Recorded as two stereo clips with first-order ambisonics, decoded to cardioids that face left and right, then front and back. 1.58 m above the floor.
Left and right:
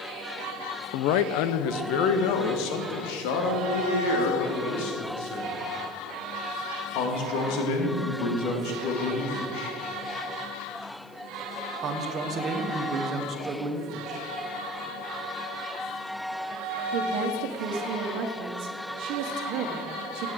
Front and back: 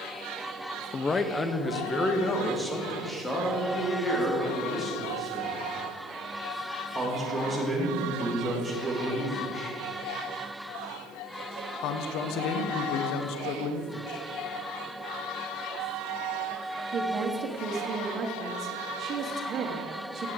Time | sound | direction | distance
0.9 | a man speaking | 70° left | 0.6 m
7.0 | a man speaking | 100° left | 3 m
11.8 | a man speaking | 30° right | 1.4 m
16.9 | a woman speaking | 120° right | 1.3 m